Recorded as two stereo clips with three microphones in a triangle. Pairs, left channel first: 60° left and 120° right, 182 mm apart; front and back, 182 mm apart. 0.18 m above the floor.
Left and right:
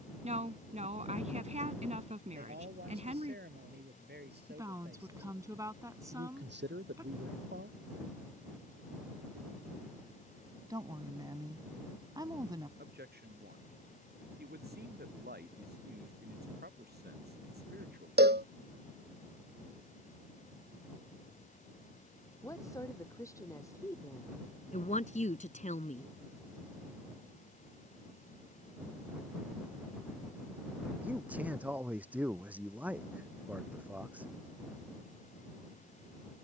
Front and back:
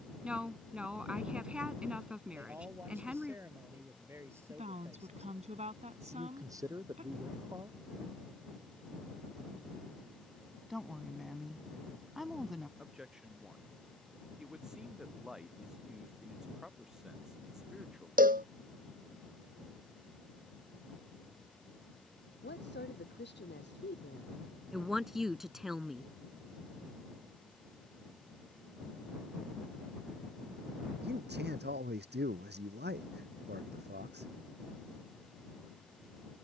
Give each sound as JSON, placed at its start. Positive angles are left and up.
{"t": 0.2, "sound": "a woman speaking", "azimuth_deg": -100}
{"t": 2.4, "sound": "a man speaking", "azimuth_deg": -105}
{"t": 4.5, "sound": "a woman speaking", "azimuth_deg": 180}
{"t": 6.1, "sound": "a man speaking", "azimuth_deg": -110}
{"t": 10.7, "sound": "a woman speaking", "azimuth_deg": -95}
{"t": 12.8, "sound": "a man speaking", "azimuth_deg": -95}
{"t": 18.2, "sound": "a cowbell", "azimuth_deg": -140}
{"t": 22.4, "sound": "a woman speaking", "azimuth_deg": -15}
{"t": 24.7, "sound": "a woman speaking", "azimuth_deg": 90}
{"t": 31.0, "sound": "a man speaking", "azimuth_deg": 160}